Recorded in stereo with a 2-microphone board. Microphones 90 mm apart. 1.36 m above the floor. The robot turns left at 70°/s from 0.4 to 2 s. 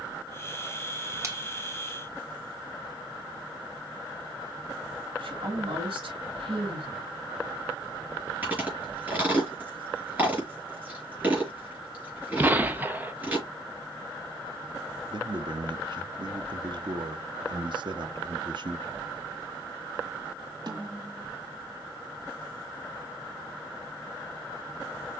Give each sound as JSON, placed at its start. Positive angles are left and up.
{"t": 1.2, "sound": "a splash", "side_deg": -35, "distance_m": 1.6}
{"t": 5.2, "sound": "a woman speaking", "side_deg": -85, "distance_m": 3.5}
{"t": 8.4, "sound": "chewing", "side_deg": -15, "distance_m": 4.5}
{"t": 12.4, "sound": "a gunshot", "side_deg": -20, "distance_m": 0.9}
{"t": 15.1, "sound": "a man speaking", "side_deg": -60, "distance_m": 1.0}
{"t": 20.7, "sound": "a snare drum", "side_deg": -50, "distance_m": 2.0}